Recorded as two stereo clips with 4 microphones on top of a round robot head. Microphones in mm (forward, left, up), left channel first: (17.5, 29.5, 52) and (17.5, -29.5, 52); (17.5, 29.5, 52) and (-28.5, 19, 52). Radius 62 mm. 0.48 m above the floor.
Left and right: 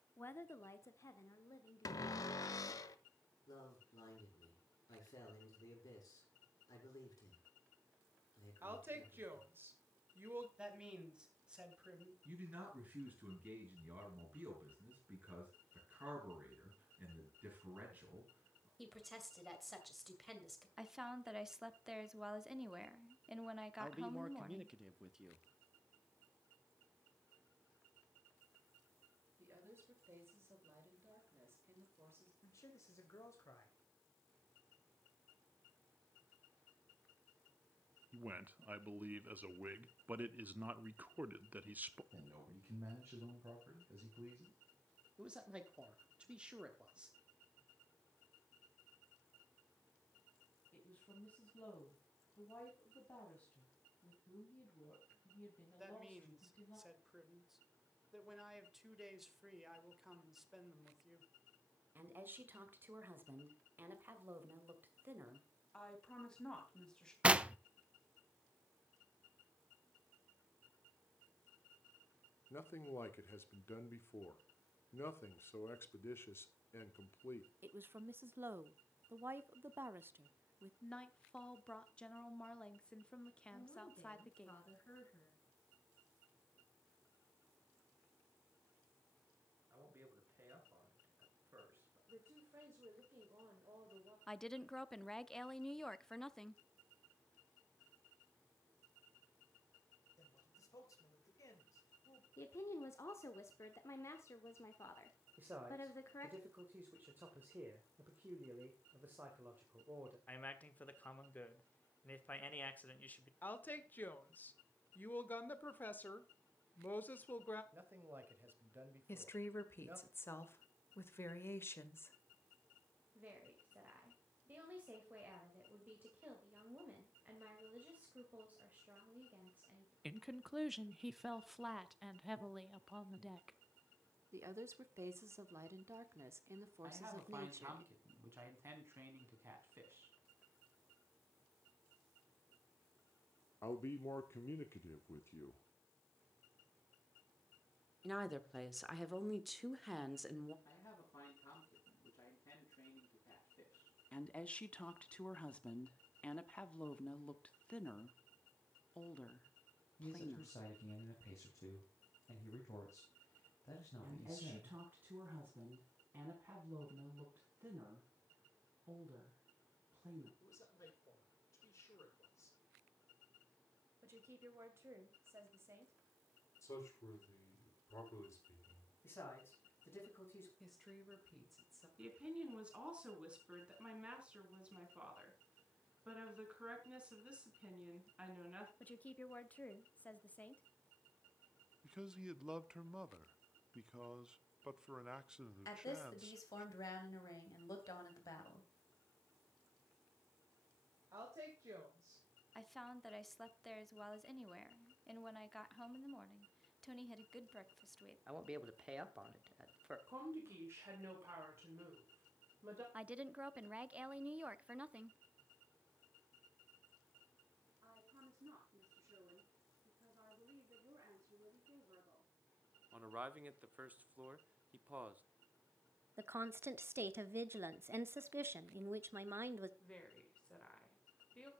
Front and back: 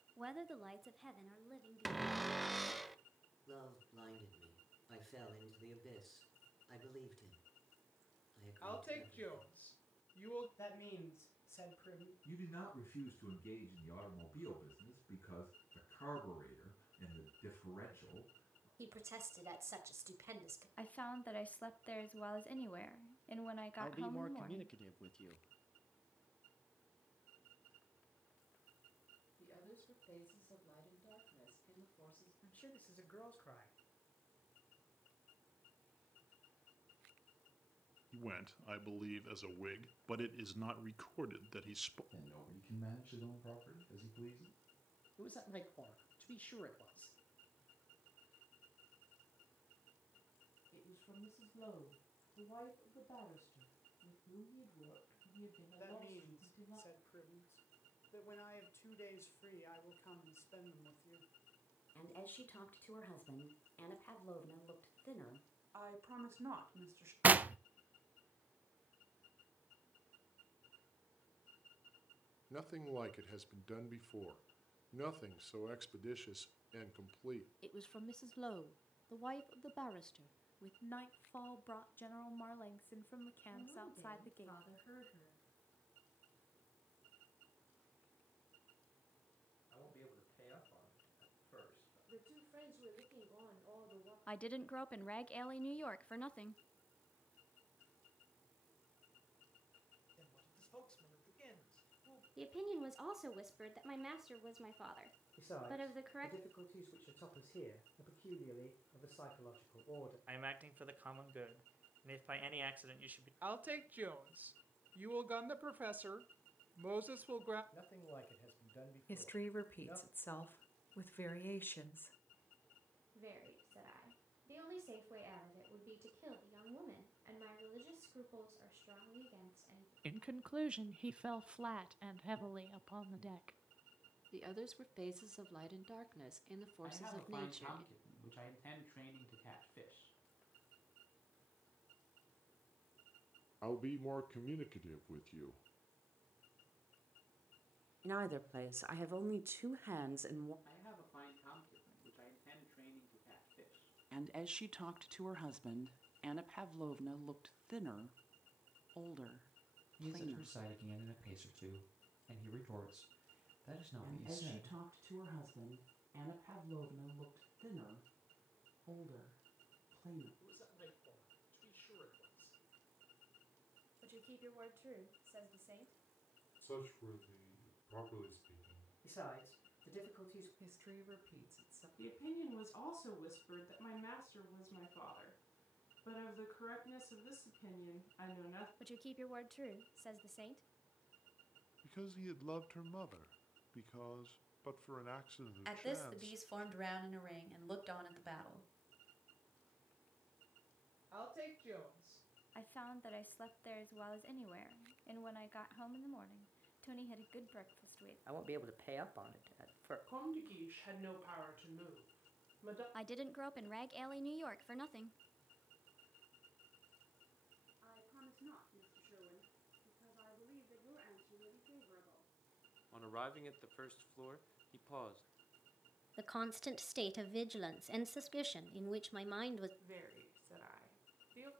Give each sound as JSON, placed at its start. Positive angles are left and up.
{"t": 0.2, "sound": "a woman speaking", "azimuth_deg": 125, "distance_m": 0.9}
{"t": 1.9, "sound": "a cupboard door", "azimuth_deg": 105, "distance_m": 1.0}
{"t": 3.5, "sound": "a man speaking", "azimuth_deg": 95, "distance_m": 6.0}
{"t": 8.6, "sound": "a woman speaking", "azimuth_deg": -45, "distance_m": 2.5}
{"t": 10.6, "sound": "a man speaking", "azimuth_deg": -15, "distance_m": 4.0}
{"t": 12.2, "sound": "a man speaking", "azimuth_deg": -25, "distance_m": 7.0}
{"t": 18.8, "sound": "a woman speaking", "azimuth_deg": 180, "distance_m": 2.5}
{"t": 20.8, "sound": "a woman speaking", "azimuth_deg": -15, "distance_m": 1.4}
{"t": 23.8, "sound": "a man speaking", "azimuth_deg": -30, "distance_m": 0.8}
{"t": 29.4, "sound": "a woman speaking", "azimuth_deg": -45, "distance_m": 8.0}
{"t": 32.4, "sound": "a man speaking", "azimuth_deg": 65, "distance_m": 2.5}
{"t": 38.1, "sound": "a man speaking", "azimuth_deg": -95, "distance_m": 0.7}
{"t": 42.1, "sound": "a man speaking", "azimuth_deg": -45, "distance_m": 4.0}
{"t": 45.2, "sound": "a man speaking", "azimuth_deg": -30, "distance_m": 1.3}
{"t": 50.7, "sound": "a woman speaking", "azimuth_deg": 35, "distance_m": 3.5}
{"t": 55.8, "sound": "a man speaking", "azimuth_deg": -5, "distance_m": 2.0}
{"t": 62.0, "sound": "a woman speaking", "azimuth_deg": -40, "distance_m": 2.5}
{"t": 65.7, "sound": "a woman speaking", "azimuth_deg": 170, "distance_m": 3.5}
{"t": 67.2, "sound": "knocking", "azimuth_deg": -145, "distance_m": 0.6}
{"t": 72.5, "sound": "a man speaking", "azimuth_deg": 110, "distance_m": 1.5}
{"t": 77.6, "sound": "a woman speaking", "azimuth_deg": -60, "distance_m": 0.9}
{"t": 80.8, "sound": "a woman speaking", "azimuth_deg": 25, "distance_m": 1.0}
{"t": 83.5, "sound": "a woman speaking", "azimuth_deg": 35, "distance_m": 5.5}
{"t": 89.7, "sound": "a man speaking", "azimuth_deg": -45, "distance_m": 7.0}
{"t": 92.1, "sound": "a woman speaking", "azimuth_deg": -120, "distance_m": 3.0}
{"t": 94.3, "sound": "a woman speaking", "azimuth_deg": 20, "distance_m": 0.7}
{"t": 100.2, "sound": "a man speaking", "azimuth_deg": 80, "distance_m": 3.5}
{"t": 102.4, "sound": "a woman speaking", "azimuth_deg": 110, "distance_m": 1.2}
{"t": 105.4, "sound": "a man speaking", "azimuth_deg": -35, "distance_m": 2.0}
{"t": 110.3, "sound": "a man speaking", "azimuth_deg": 145, "distance_m": 1.6}
{"t": 113.4, "sound": "a woman speaking", "azimuth_deg": 145, "distance_m": 1.3}
{"t": 117.7, "sound": "a man speaking", "azimuth_deg": -40, "distance_m": 2.5}
{"t": 119.1, "sound": "a woman speaking", "azimuth_deg": 50, "distance_m": 1.8}
{"t": 123.2, "sound": "a woman speaking", "azimuth_deg": -150, "distance_m": 2.5}
{"t": 130.0, "sound": "a woman speaking", "azimuth_deg": -165, "distance_m": 0.7}
{"t": 134.3, "sound": "a woman speaking", "azimuth_deg": -95, "distance_m": 1.3}
{"t": 136.8, "sound": "a man speaking", "azimuth_deg": -45, "distance_m": 4.0}
{"t": 143.6, "sound": "a man speaking", "azimuth_deg": 75, "distance_m": 1.1}
{"t": 148.0, "sound": "a woman speaking", "azimuth_deg": -175, "distance_m": 1.2}
{"t": 150.7, "sound": "a man speaking", "azimuth_deg": 65, "distance_m": 6.5}
{"t": 154.1, "sound": "a woman speaking", "azimuth_deg": 140, "distance_m": 1.1}
{"t": 160.0, "sound": "a man speaking", "azimuth_deg": 125, "distance_m": 3.0}
{"t": 164.0, "sound": "a woman speaking", "azimuth_deg": -135, "distance_m": 5.0}
{"t": 170.4, "sound": "a man speaking", "azimuth_deg": 60, "distance_m": 7.5}
{"t": 174.0, "sound": "a woman speaking", "azimuth_deg": -130, "distance_m": 3.0}
{"t": 176.6, "sound": "a man speaking", "azimuth_deg": 60, "distance_m": 8.0}
{"t": 179.0, "sound": "a man speaking", "azimuth_deg": 45, "distance_m": 5.0}
{"t": 180.6, "sound": "a woman speaking", "azimuth_deg": 180, "distance_m": 2.5}
{"t": 182.0, "sound": "a woman speaking", "azimuth_deg": -20, "distance_m": 4.5}
{"t": 188.8, "sound": "a woman speaking", "azimuth_deg": 95, "distance_m": 1.0}
{"t": 191.8, "sound": "a man speaking", "azimuth_deg": -35, "distance_m": 0.8}
{"t": 195.7, "sound": "a woman speaking", "azimuth_deg": 105, "distance_m": 3.0}
{"t": 201.1, "sound": "a woman speaking", "azimuth_deg": -115, "distance_m": 3.0}
{"t": 202.6, "sound": "a woman speaking", "azimuth_deg": 5, "distance_m": 1.2}
{"t": 208.3, "sound": "a man speaking", "azimuth_deg": -160, "distance_m": 1.1}
{"t": 210.1, "sound": "a woman speaking", "azimuth_deg": -125, "distance_m": 3.0}
{"t": 212.9, "sound": "a woman speaking", "azimuth_deg": -70, "distance_m": 0.7}
{"t": 217.8, "sound": "a woman speaking", "azimuth_deg": -120, "distance_m": 6.5}
{"t": 222.9, "sound": "a man speaking", "azimuth_deg": -45, "distance_m": 1.1}
{"t": 226.2, "sound": "a woman speaking", "azimuth_deg": -85, "distance_m": 0.9}
{"t": 229.8, "sound": "a woman speaking", "azimuth_deg": 160, "distance_m": 2.5}